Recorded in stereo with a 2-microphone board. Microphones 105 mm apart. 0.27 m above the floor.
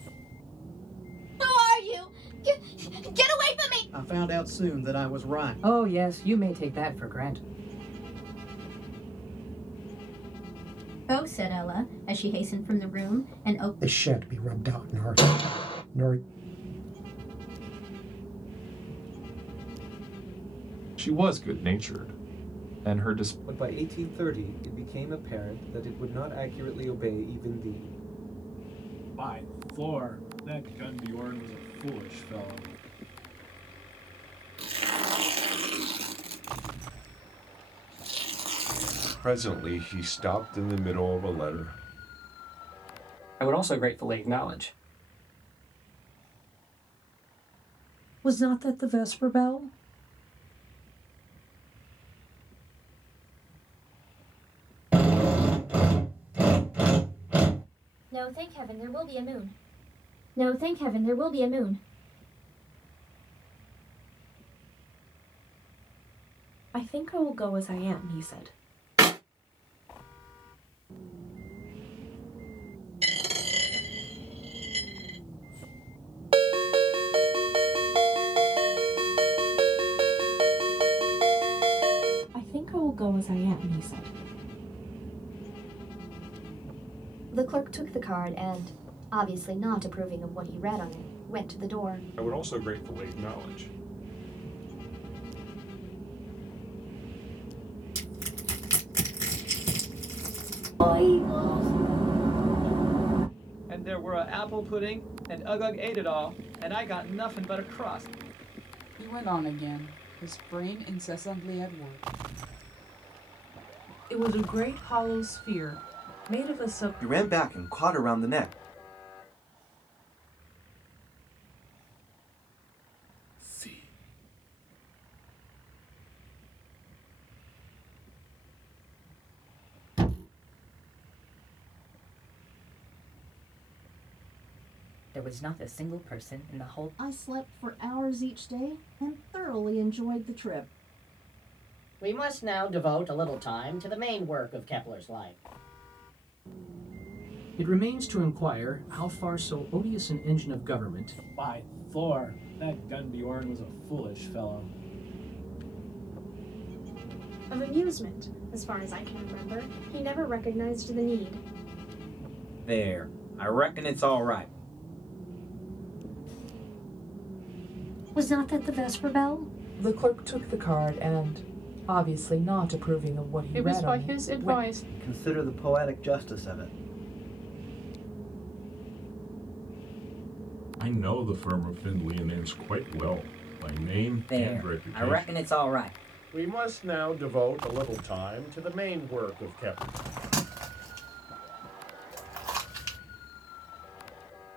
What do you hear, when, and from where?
1.4 s a shout: 55° right (ahead or behind), 2.5 m; by 3.8 s 30° left (ahead or behind), 1.6 m
3.9 s a man speaking: 25° right (ahead or behind), 1.0 m
5.6 s a man speaking: 20° right (ahead or behind), 1.0 m
11.1 s a woman speaking: 25° left (ahead or behind), 1.7 m
13.8 s a man speaking: 20° right (ahead or behind), 0.9 m
15.2 s a gunshot: 55° left (ahead or behind), 1.0 m
21.0 s a man speaking: 10° right (ahead or behind), 1.0 m
23.5 s a man speaking: 30° right (ahead or behind), 1.3 m
29.2 s a man speaking: 5° left (ahead or behind), 1.8 m
34.6 s tearing paper: 65° right (ahead or behind), 0.7 m
39.2 s a man speaking: 5° left (ahead or behind), 1.0 m
43.4 s a man speaking: 30° left (ahead or behind), 1.7 m
48.2 s a woman speaking: 35° left (ahead or behind), 1.0 m
54.9 s a drill: 10° right (ahead or behind), 1.1 m
58.1 s a woman speaking: 40° right (ahead or behind), 1.8 m
60.4 s a woman speaking: 30° right (ahead or behind), 1.3 m
66.7 s a woman speaking: 15° left (ahead or behind), 1.0 m
69.0 s a clap: 35° right (ahead or behind), 1.8 m
73.0 s a dropped coin: 80° right, 1.4 m
76.3 s a ringtone: 55° right (ahead or behind), 0.6 m
82.3 s a woman speaking: 45° right (ahead or behind), 1.4 m
87.3 s a woman speaking: 10° right (ahead or behind), 1.6 m
92.2 s a man speaking: 5° left (ahead or behind), 1.4 m
98.0 s crushing: 30° right (ahead or behind), 2.5 m
100.8 s a toilet flushing: 50° right (ahead or behind), 1.8 m
103.7 s a man speaking: 5° left (ahead or behind), 1.0 m
109.0 s a woman speaking: 40° left (ahead or behind), 1.2 m
114.1 s a woman speaking: 30° left (ahead or behind), 1.3 m
117.0 s a man speaking: 25° left (ahead or behind), 1.0 m
123.0 s whispering: 20° left (ahead or behind), 0.9 m
130.0 s a thud: 40° right (ahead or behind), 2 m
135.1 s a man speaking: centre (ahead or behind), 1.7 m
137.0 s a woman speaking: 50° right (ahead or behind), 2 m
142.0 s a man speaking: 30° left (ahead or behind), 1.6 m
147.6 s a man speaking: 30° right (ahead or behind), 2.5 m
151.4 s a man speaking: 40° left (ahead or behind), 1.6 m
157.5 s a woman speaking: 25° right (ahead or behind), 1.5 m
162.7 s a man speaking: 15° left (ahead or behind), 1.0 m
168.2 s a woman speaking: 5° right (ahead or behind), 1.5 m
169.8 s a woman speaking: 20° right (ahead or behind), 1.3 m
173.5 s a woman speaking: 25° right (ahead or behind), 1.0 m
174.9 s a man speaking: 15° left (ahead or behind), 1.1 m
180.8 s a man speaking: 55° right (ahead or behind), 2.5 m
184.3 s a man speaking: 25° left (ahead or behind), 1.1 m
186.3 s a man speaking: 20° right (ahead or behind), 0.9 m
190.0 s a bell: 25° right (ahead or behind), 1.3 m